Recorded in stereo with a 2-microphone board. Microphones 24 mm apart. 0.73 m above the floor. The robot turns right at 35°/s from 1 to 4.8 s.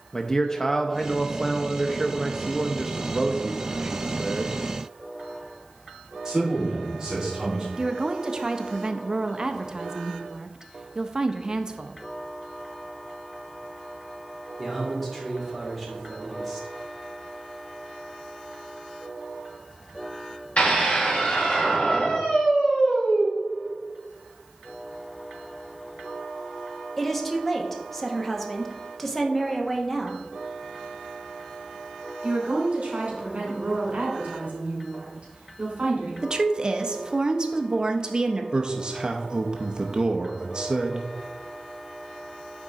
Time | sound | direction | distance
0.1 | a man speaking | 20° left (ahead or behind) | 0.5 m
6.2 | a man speaking | 20° right (ahead or behind) | 3 m
7.8 | a woman speaking | 25° right (ahead or behind) | 0.6 m
14.6 | a man speaking | centre (ahead or behind) | 2 m
20.6 | a scream | 60° left (ahead or behind) | 3 m
27.0 | a woman speaking | 10° left (ahead or behind) | 1.0 m
32.2 | a woman speaking | 55° right (ahead or behind) | 2.5 m
36.2 | a woman speaking | 30° right (ahead or behind) | 0.7 m
38.5 | a man speaking | 30° right (ahead or behind) | 0.5 m